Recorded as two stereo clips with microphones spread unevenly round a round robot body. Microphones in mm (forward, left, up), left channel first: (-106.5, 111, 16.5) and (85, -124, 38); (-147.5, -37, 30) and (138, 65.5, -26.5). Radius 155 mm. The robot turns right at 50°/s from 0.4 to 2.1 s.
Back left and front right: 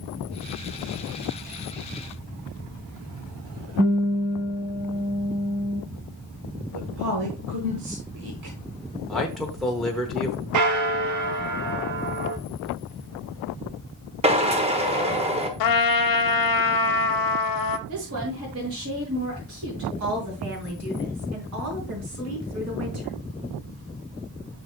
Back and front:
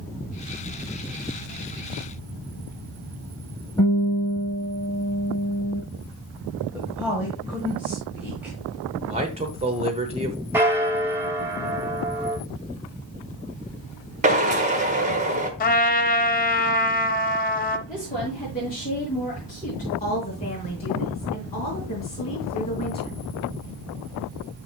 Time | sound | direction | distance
3.8 | a guitar | 80° right | 5.5 m
6.7 | a woman speaking | 60° right | 1.9 m
9.1 | a man speaking | 45° left | 1.0 m
10.5 | a bell | 55° right | 0.9 m
14.2 | a drill | 10° left | 1.2 m
15.6 | a trumpet | 135° left | 0.7 m
17.9 | a woman speaking | 95° right | 5.5 m
20.0 | a woman speaking | 85° right | 4.5 m